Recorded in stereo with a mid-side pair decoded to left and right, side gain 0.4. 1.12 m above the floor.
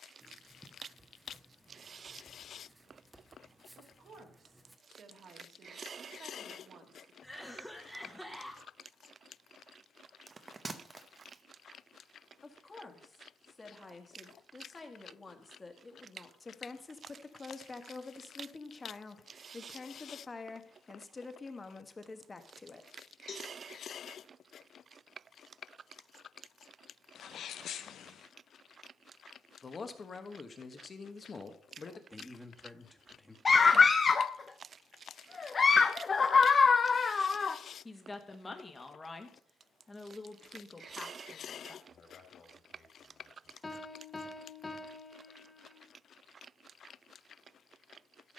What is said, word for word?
Of course, said Hyacinth. At once. Of course, said Hyacinth, deciding at once that it would not. Sir Francis put the clothes back over the sleeping child, returned to the fire, and stood a few moments with his back to it. The loss of revolution is exceedingly small, but it... They even threatened to put him... He's got the money, all right. And a little twinkle passed in the back.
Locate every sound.
0.2 s writing: 20° right, 1.1 m
3.8 s a woman speaking: 65° right, 1.9 m
7.2 s a cough: straight ahead, 1.3 m
10.3 s a bell: 40° right, 0.8 m
12.4 s a woman speaking: 20° left, 1.9 m
16.4 s a woman speaking: 20° left, 1.2 m
23.3 s a cowbell: 55° left, 3 m
27.1 s a sneeze: 65° left, 0.8 m
29.6 s a man speaking: 35° left, 1.3 m
32.1 s a man speaking: straight ahead, 1.6 m
33.5 s a scream: 35° left, 0.5 m
37.9 s a woman speaking: 15° left, 1.6 m
41.9 s a man speaking: 50° left, 4 m
43.6 s a piano: 15° left, 1.4 m